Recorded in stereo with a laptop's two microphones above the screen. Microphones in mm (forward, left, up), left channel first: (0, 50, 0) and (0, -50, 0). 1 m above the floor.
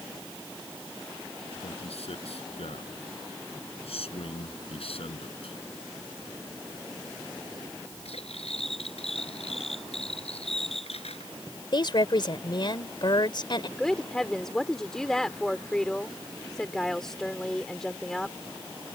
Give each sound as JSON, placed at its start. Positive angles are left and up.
{"t": 1.5, "sound": "a man speaking", "side_deg": 80}
{"t": 8.1, "sound": "cutlery clinking", "side_deg": 90}
{"t": 11.7, "sound": "a woman speaking", "side_deg": 50}
{"t": 13.8, "sound": "a woman speaking", "side_deg": 5}